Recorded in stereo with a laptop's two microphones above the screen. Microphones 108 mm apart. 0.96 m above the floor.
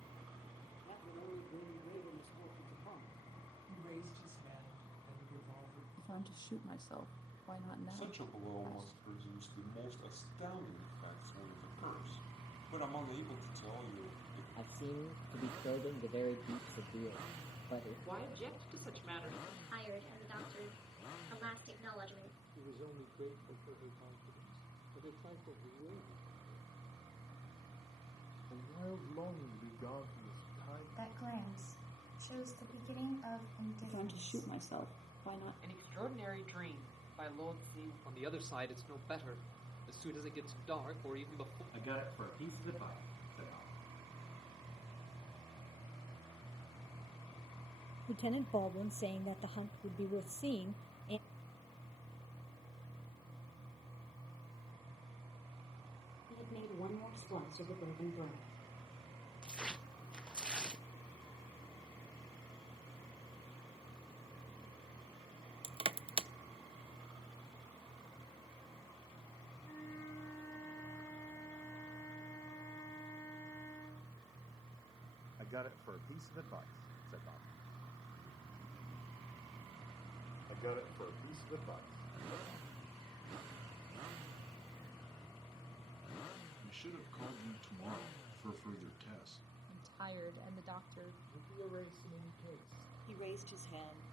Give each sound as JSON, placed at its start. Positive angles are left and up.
{"t": 0.8, "sound": "a man speaking", "side_deg": 75, "distance_m": 2.5}
{"t": 3.7, "sound": "a woman speaking", "side_deg": -25, "distance_m": 8.0}
{"t": 6.0, "sound": "a woman speaking", "side_deg": 40, "distance_m": 1.8}
{"t": 7.9, "sound": "a man speaking", "side_deg": 75, "distance_m": 5.0}
{"t": 14.6, "sound": "a man speaking", "side_deg": 60, "distance_m": 1.2}
{"t": 18.1, "sound": "a woman speaking", "side_deg": 15, "distance_m": 3.0}
{"t": 19.4, "sound": "a woman speaking", "side_deg": -10, "distance_m": 9.5}
{"t": 22.6, "sound": "a man speaking", "side_deg": -50, "distance_m": 1.7}
{"t": 28.5, "sound": "a man speaking", "side_deg": 40, "distance_m": 1.4}
{"t": 31.0, "sound": "a woman speaking", "side_deg": 25, "distance_m": 6.0}
{"t": 33.8, "sound": "a woman speaking", "side_deg": 85, "distance_m": 1.8}
{"t": 35.6, "sound": "a woman speaking", "side_deg": -10, "distance_m": 5.0}
{"t": 38.0, "sound": "a man speaking", "side_deg": -10, "distance_m": 2.5}
{"t": 41.7, "sound": "a man speaking", "side_deg": 60, "distance_m": 7.0}
{"t": 48.1, "sound": "a woman speaking", "side_deg": 65, "distance_m": 0.8}
{"t": 56.3, "sound": "a woman speaking", "side_deg": 70, "distance_m": 3.5}
{"t": 59.4, "sound": "tearing paper", "side_deg": 10, "distance_m": 0.6}
{"t": 65.6, "sound": "crushing", "side_deg": -60, "distance_m": 0.6}
{"t": 69.6, "sound": "a flute", "side_deg": 25, "distance_m": 2.5}
{"t": 75.4, "sound": "a man speaking", "side_deg": -30, "distance_m": 0.8}
{"t": 80.5, "sound": "a man speaking", "side_deg": 45, "distance_m": 3.0}
{"t": 86.6, "sound": "a man speaking", "side_deg": -5, "distance_m": 7.5}
{"t": 89.7, "sound": "a woman speaking", "side_deg": -40, "distance_m": 1.0}
{"t": 91.3, "sound": "a man speaking", "side_deg": 40, "distance_m": 3.5}
{"t": 93.1, "sound": "a woman speaking", "side_deg": 80, "distance_m": 2.0}